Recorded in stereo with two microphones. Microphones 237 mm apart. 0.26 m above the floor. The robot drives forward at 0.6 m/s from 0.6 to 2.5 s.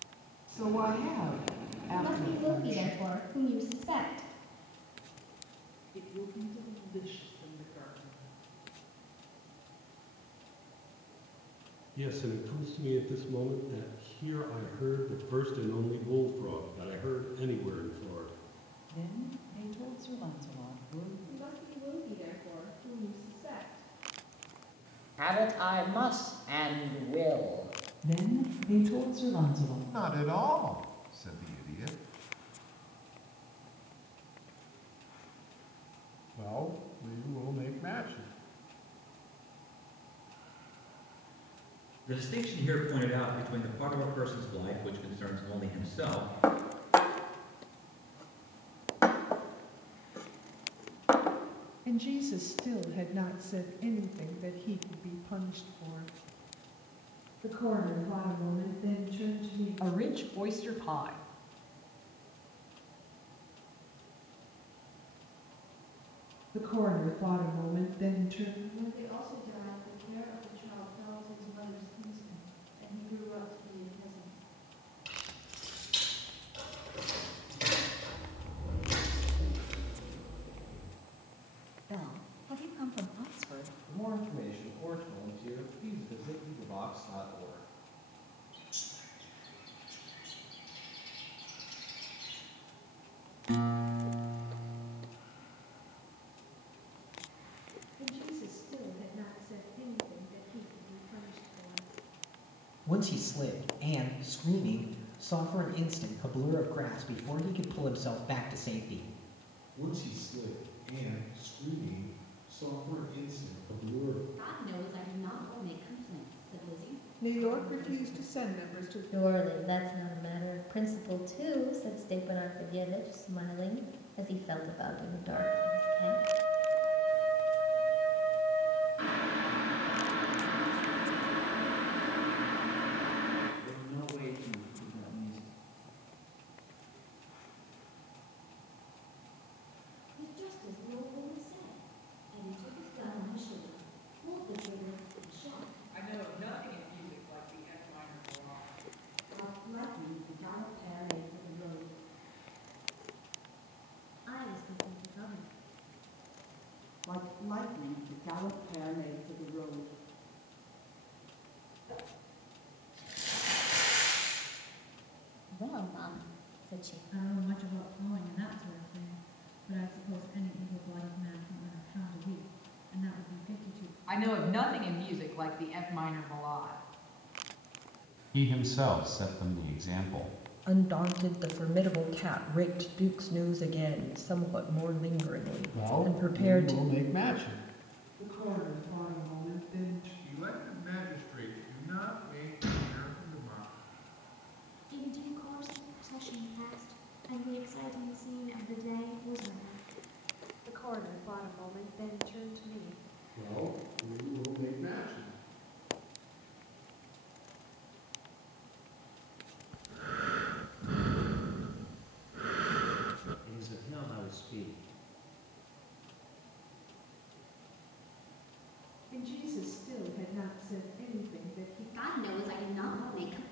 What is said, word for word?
So I have, You must after be a Wilkie, then, finish. for whom you suspect. It will be delicious in the garden. Yes, and it comes to me at this moment that here I heard the first and only bullfrog that I heard anywhere in Florida. Then they told Sir Launcelot would... You must be Wilkie, therefore, whom you suspect. Have it I must and will. Then they told Sir Launcelot. Not at all, said the idiot. Well, we will make matches. The distinction here pointed out between the part of a person's life which concerns only himself and Jesus still had not said anything that he could be punished for. The coroner thought a moment, then turned to me. A rich oyster pie. The coroner thought a moment, then turned. When they also died, the care of the child fell to his mother's kinsman, and he grew up to be a peasant. Bell, have you come from Oxford? For more information or to volunteer, please visit LibriVox dot org. Once he slipped, and, screaming, saw for an instant a blur of grass before he could pull himself back to safety. Once he slipped, and, screaming, saw for an instant a blur of... God knows I do not make complaints, said Lizzie. New York refused to send members to... Surely, that's not a matter of principle, too, said Stepan Arkadyevitch, smiling, as he felt about in the dark of his camp. Like lightning, the gallop pair made for the road. Well done, said she. I don't know much about flowing and that sort of thing, but I suppose any able-bodied man can earn a pound a week, and that would be fifty-two. I know of nothing in music like the F minor ballade. He himself set them the example. Undaunted, the formidable cat raked Duke's nose again, somewhat more lingeringly, well, and prepared to... Well, we'll make matches. The coroner thought a moment, then... Elected magistrates do not make American democracy. In due course, the procession passed, and the exciting scene of the day was over. The coroner thought a moment, then turned to me. Well, we will make matches. It is of him I would speak. And Jesus still had not said anything that he... God knows I do not make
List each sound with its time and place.
0.5 s a woman speaking: 5° right (ahead or behind), 2.5 m; by 2.9 s 10° right (ahead or behind), 1.5 m
1.9 s a woman speaking: 25° right (ahead or behind), 1.8 m
5.9 s a woman speaking: 40° left (ahead or behind), 3.5 m
12.0 s a man speaking: 25° right (ahead or behind), 1.6 m
18.9 s a woman speaking: 30° left (ahead or behind), 1.4 m
21.3 s a woman speaking: 35° right (ahead or behind), 3 m
25.2 s a man speaking: 10° right (ahead or behind), 1.1 m
28.0 s a woman speaking: 5° right (ahead or behind), 2.0 m
29.9 s a man speaking: centre (ahead or behind), 1.4 m
36.4 s a man speaking: 10° left (ahead or behind), 1.2 m
42.1 s a man speaking: 55° left (ahead or behind), 2.5 m
46.4 s dishes clattering: 10° left (ahead or behind), 0.7 m
51.9 s a woman speaking: 35° right (ahead or behind), 1.1 m
57.4 s a woman speaking: 50° right (ahead or behind), 3.5 m
59.8 s a woman speaking: 5° right (ahead or behind), 1.4 m
66.5 s a woman speaking: 40° right (ahead or behind), 1.5 m
68.6 s a woman speaking: 70° right (ahead or behind), 5 m
75.0 s keys jangling: 35° right (ahead or behind), 4.5 m
81.9 s a woman speaking: 25° right (ahead or behind), 1.0 m
83.9 s a man speaking: 10° right (ahead or behind), 1.9 m
88.5 s a bird: 25° left (ahead or behind), 2.5 m
93.5 s a guitar: 60° right (ahead or behind), 1.1 m
98.0 s a woman speaking: 55° right (ahead or behind), 4 m
102.9 s a man speaking: 25° left (ahead or behind), 1.4 m
109.8 s a man speaking: 60° right (ahead or behind), 6 m
114.4 s a woman speaking: 20° right (ahead or behind), 3 m
117.2 s a woman speaking: 25° left (ahead or behind), 1.1 m
119.1 s a woman speaking: 30° left (ahead or behind), 1.5 m
125.3 s a flute: 75° right (ahead or behind), 6.5 m
129.0 s boiling: 65° right (ahead or behind), 1.8 m
133.6 s a man speaking: 35° left (ahead or behind), 3 m
140.2 s a woman speaking: 70° right (ahead or behind), 6.5 m
145.9 s a woman speaking: 35° left (ahead or behind), 4.5 m
149.3 s a woman speaking: 75° right (ahead or behind), 5.5 m
154.3 s a woman speaking: 55° left (ahead or behind), 2.5 m
157.1 s a woman speaking: 15° left (ahead or behind), 2.5 m
161.9 s crumpling: 75° right (ahead or behind), 5 m
165.5 s a woman speaking: 20° left (ahead or behind), 0.9 m
167.1 s a woman speaking: 55° left (ahead or behind), 3.5 m
174.1 s a woman speaking: 5° left (ahead or behind), 2 m
178.3 s a man speaking: 20° right (ahead or behind), 1.3 m
180.7 s a woman speaking: 15° right (ahead or behind), 1.0 m
185.7 s a man speaking: 30° left (ahead or behind), 1.3 m
188.2 s a woman speaking: 50° right (ahead or behind), 2 m
190.2 s a man speaking: 65° right (ahead or behind), 3 m
192.6 s a door slam: 65° right (ahead or behind), 6.5 m
194.9 s a woman speaking: 55° left (ahead or behind), 2.5 m
200.7 s a woman speaking: 10° left (ahead or behind), 1.1 m
203.3 s a man speaking: 75° right (ahead or behind), 4.5 m
209.7 s breathing: 80° right, 0.5 m
213.4 s a man speaking: 15° left (ahead or behind), 2.5 m
219.1 s a woman speaking: 5° left (ahead or behind), 2.5 m
221.9 s a woman speaking: 70° left (ahead or behind), 3 m